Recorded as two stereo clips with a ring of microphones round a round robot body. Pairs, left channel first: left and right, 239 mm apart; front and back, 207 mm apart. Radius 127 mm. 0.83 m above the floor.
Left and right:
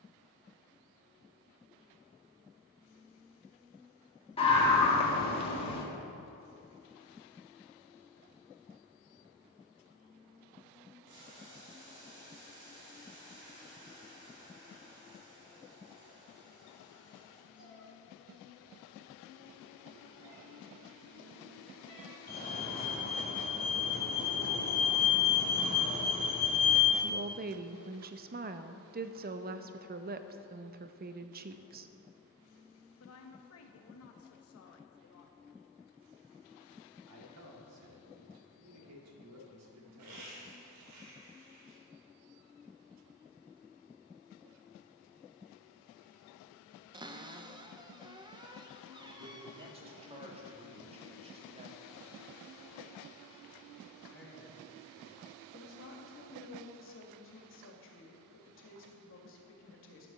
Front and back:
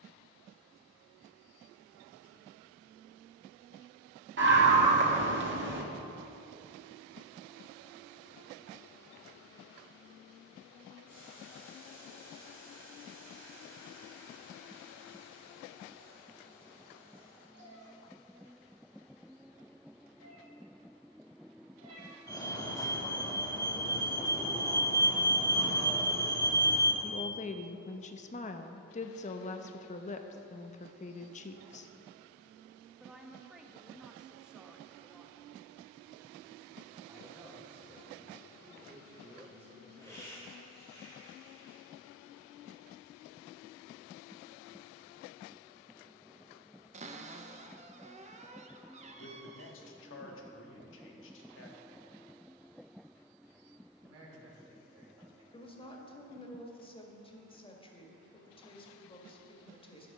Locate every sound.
4.4 s a scream: 155° left, 1.6 m
11.1 s boiling: 100° right, 4 m
17.5 s a cat meowing: 175° right, 3 m
22.3 s a fire alarm: 65° left, 2 m
27.0 s a woman speaking: 50° right, 0.6 m
33.0 s a woman speaking: 95° left, 0.8 m
37.1 s a man speaking: 100° right, 2 m
40.0 s laughter: 80° right, 2.5 m
46.9 s a cupboard door: 150° right, 0.8 m
49.2 s a man speaking: 25° right, 1.7 m
54.0 s a man speaking: 175° left, 3.5 m
55.5 s a woman speaking: 60° left, 1.9 m